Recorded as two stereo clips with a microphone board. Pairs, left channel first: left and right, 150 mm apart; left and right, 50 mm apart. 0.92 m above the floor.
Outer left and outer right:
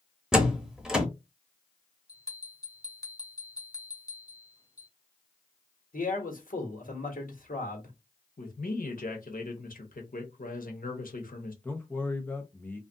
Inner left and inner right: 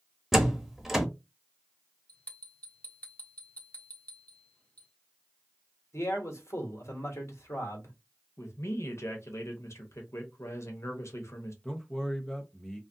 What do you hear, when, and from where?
0.3 s a door slam: 5° right (ahead or behind), 0.6 m
2.1 s a bell: 25° left (ahead or behind), 0.8 m
5.9 s a man speaking: 65° left (ahead or behind), 1.2 m
8.4 s a man speaking: 70° left (ahead or behind), 0.9 m
11.6 s a man speaking: 10° left (ahead or behind), 0.8 m